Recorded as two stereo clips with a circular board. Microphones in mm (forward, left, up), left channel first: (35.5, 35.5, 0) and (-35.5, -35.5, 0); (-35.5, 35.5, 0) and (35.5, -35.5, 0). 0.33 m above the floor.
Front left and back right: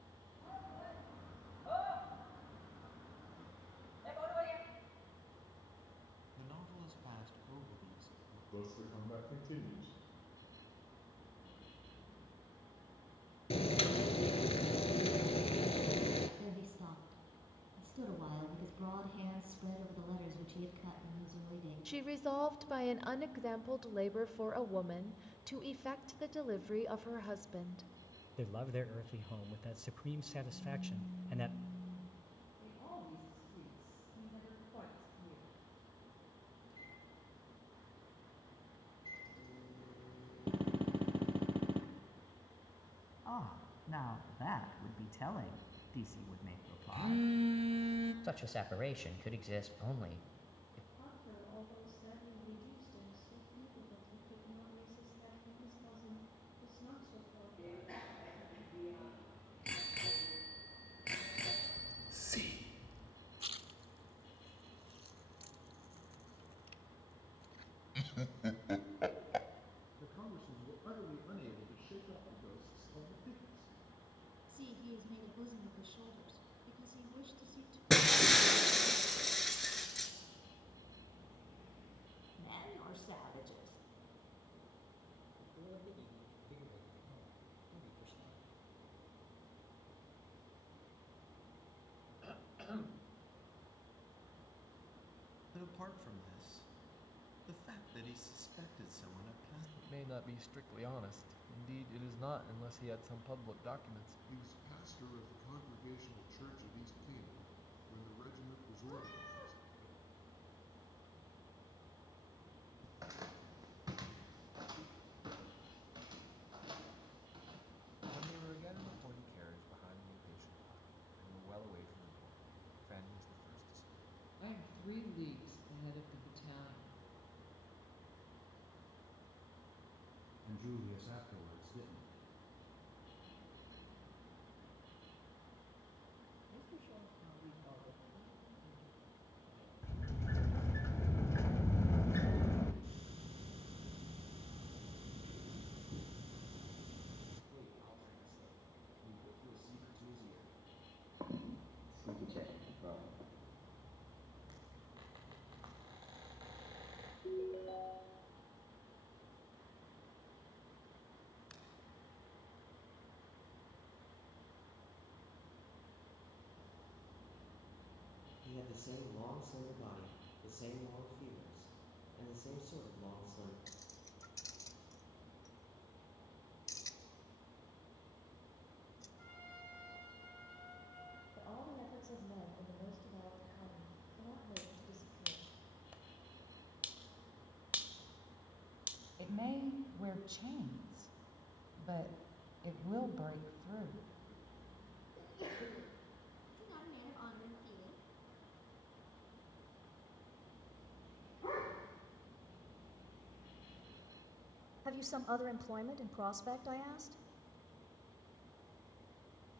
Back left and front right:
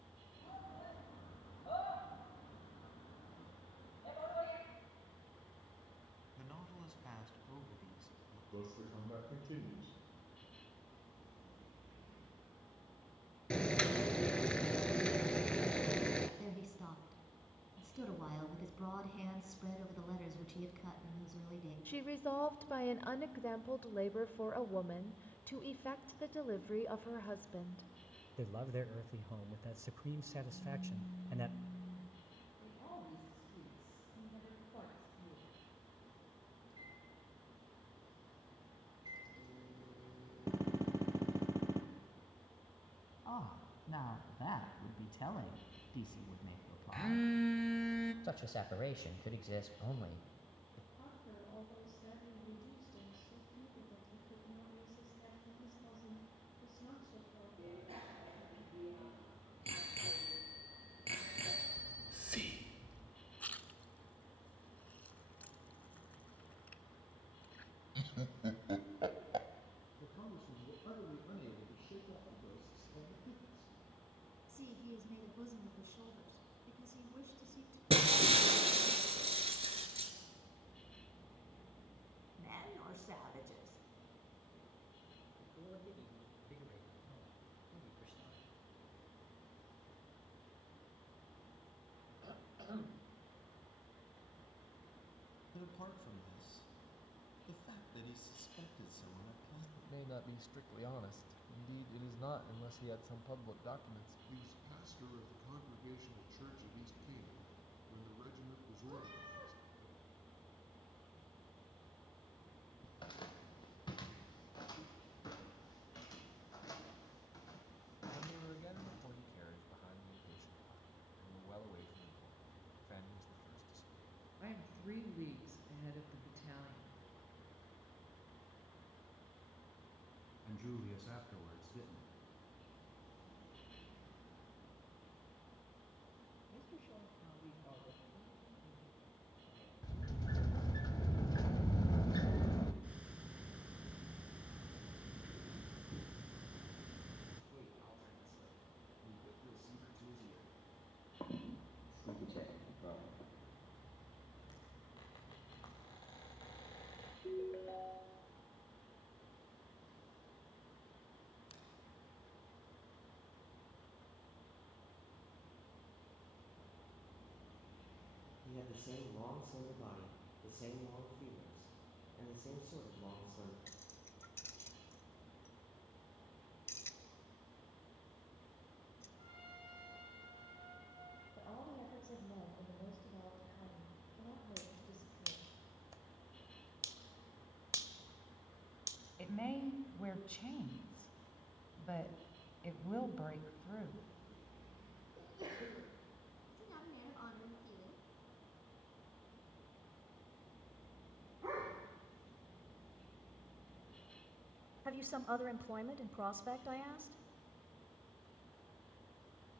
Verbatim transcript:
The novel has passed over these. Thus the comeback continues. There he stopped and stood a while with his broad hands spread over the letters which he had cut in those early days. She resolved by an unexampled labor for a woman to effect the delivery of her husband. They loved their earthly home with that supreme satisfaction, and that in all these disputes he never quite clear. Ah, now that would be telling, D C would make reply. Such a separation could exist only if Parker, although sadly reduced and so feeble that he could not resist that from his cousin, was not so far apart. See. The congressmen were utterly unable to shake off the ghosts of the fifties. See, he has made a bosom with his shoulders, because he wished to see two. Men or savages? The four-hitting, invigorating tone, twenty per start. But apart from this, the fact that he suspected someone at Platinum may not be strictly honest. Indeed, it is not, unless he had some public documents. He was pastor of the Congregational Church of East Canaan when the regiment was organized. When they were again in the pony carriage behind the impatient Parker, and were well away from the door, Fanny was the first to speak. I am three leagues ahead of the battalion. And Julius afterwards didn't. Mister Shaw probably thought of Wait, I'll translate. He put the receiver to his ear. Sneaky check, Rowan. He had the same long, slender body, the same long feelers, and the same sort of long, slender... But all the efforts of men in the most developed economy cannot make it disappear. It may wear chains, but it will break through. Is he not a man of honor and feeling? Have you some other employment in prospect, I asked?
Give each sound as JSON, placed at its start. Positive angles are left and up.
{"t": 0.4, "sound": "a shout", "azimuth_deg": 115, "distance_m": 8.0}
{"t": 6.4, "sound": "a man speaking", "azimuth_deg": -125, "distance_m": 3.0}
{"t": 8.5, "sound": "a man speaking", "azimuth_deg": 0, "distance_m": 7.5}
{"t": 13.5, "sound": "boiling", "azimuth_deg": 55, "distance_m": 1.5}
{"t": 16.4, "sound": "a woman speaking", "azimuth_deg": -135, "distance_m": 3.5}
{"t": 21.9, "sound": "a woman speaking", "azimuth_deg": 145, "distance_m": 0.9}
{"t": 28.4, "sound": "a man speaking", "azimuth_deg": -60, "distance_m": 0.9}
{"t": 30.5, "sound": "a phone buzzing", "azimuth_deg": 115, "distance_m": 9.0}
{"t": 32.6, "sound": "a woman speaking", "azimuth_deg": 90, "distance_m": 7.0}
{"t": 36.7, "sound": "a microwave", "azimuth_deg": 0, "distance_m": 4.5}
{"t": 40.5, "sound": "a gunshot", "azimuth_deg": -105, "distance_m": 2.0}
{"t": 43.2, "sound": "a man speaking", "azimuth_deg": 105, "distance_m": 1.9}
{"t": 46.9, "sound": "a phone buzzing", "azimuth_deg": -140, "distance_m": 1.5}
{"t": 48.2, "sound": "a man speaking", "azimuth_deg": 130, "distance_m": 1.2}
{"t": 50.9, "sound": "a woman speaking", "azimuth_deg": 85, "distance_m": 7.5}
{"t": 57.6, "sound": "a bicycle bell", "azimuth_deg": -35, "distance_m": 4.5}
{"t": 61.8, "sound": "whispering", "azimuth_deg": -110, "distance_m": 1.4}
{"t": 63.4, "sound": "a splash", "azimuth_deg": -150, "distance_m": 0.6}
{"t": 68.0, "sound": "laughter", "azimuth_deg": -45, "distance_m": 1.6}
{"t": 70.0, "sound": "a man speaking", "azimuth_deg": 120, "distance_m": 3.5}
{"t": 74.5, "sound": "a woman speaking", "azimuth_deg": -110, "distance_m": 3.5}
{"t": 77.9, "sound": "breaking glass", "azimuth_deg": -40, "distance_m": 2.5}
{"t": 82.4, "sound": "a woman speaking", "azimuth_deg": 15, "distance_m": 3.5}
{"t": 85.4, "sound": "a man speaking", "azimuth_deg": -125, "distance_m": 5.5}
{"t": 92.2, "sound": "a cough", "azimuth_deg": -55, "distance_m": 1.3}
{"t": 95.5, "sound": "a man speaking", "azimuth_deg": 145, "distance_m": 2.5}
{"t": 99.8, "sound": "a man speaking", "azimuth_deg": 145, "distance_m": 1.2}
{"t": 104.3, "sound": "a man speaking", "azimuth_deg": 0, "distance_m": 3.0}
{"t": 108.9, "sound": "a cat meowing", "azimuth_deg": -10, "distance_m": 3.5}
{"t": 112.8, "sound": "footsteps", "azimuth_deg": 170, "distance_m": 3.0}
{"t": 118.1, "sound": "a man speaking", "azimuth_deg": 175, "distance_m": 1.6}
{"t": 124.4, "sound": "a woman speaking", "azimuth_deg": 20, "distance_m": 4.5}
{"t": 130.4, "sound": "a man speaking", "azimuth_deg": -135, "distance_m": 2.5}
{"t": 136.5, "sound": "a man speaking", "azimuth_deg": -145, "distance_m": 6.0}
{"t": 139.8, "sound": "a sliding door", "azimuth_deg": 100, "distance_m": 1.3}
{"t": 142.8, "sound": "ticking", "azimuth_deg": -125, "distance_m": 1.3}
{"t": 147.5, "sound": "a man speaking", "azimuth_deg": -105, "distance_m": 4.0}
{"t": 151.2, "sound": "a squeak", "azimuth_deg": 175, "distance_m": 4.5}
{"t": 157.2, "sound": "a ringtone", "azimuth_deg": 65, "distance_m": 3.0}
{"t": 161.5, "sound": "a finger snap", "azimuth_deg": 125, "distance_m": 3.5}
{"t": 168.4, "sound": "a man speaking", "azimuth_deg": 65, "distance_m": 8.0}
{"t": 173.7, "sound": "keys jangling", "azimuth_deg": 80, "distance_m": 1.0}
{"t": 179.2, "sound": "a trumpet", "azimuth_deg": -25, "distance_m": 6.5}
{"t": 181.4, "sound": "a woman speaking", "azimuth_deg": 95, "distance_m": 6.5}
{"t": 184.6, "sound": "a finger snap", "azimuth_deg": -70, "distance_m": 1.1}
{"t": 189.2, "sound": "a woman speaking", "azimuth_deg": -155, "distance_m": 1.9}
{"t": 195.2, "sound": "a sneeze", "azimuth_deg": 0, "distance_m": 6.0}
{"t": 196.5, "sound": "a woman speaking", "azimuth_deg": 80, "distance_m": 3.5}
{"t": 201.4, "sound": "a dog barking", "azimuth_deg": 10, "distance_m": 9.0}
{"t": 204.8, "sound": "a woman speaking", "azimuth_deg": -105, "distance_m": 1.3}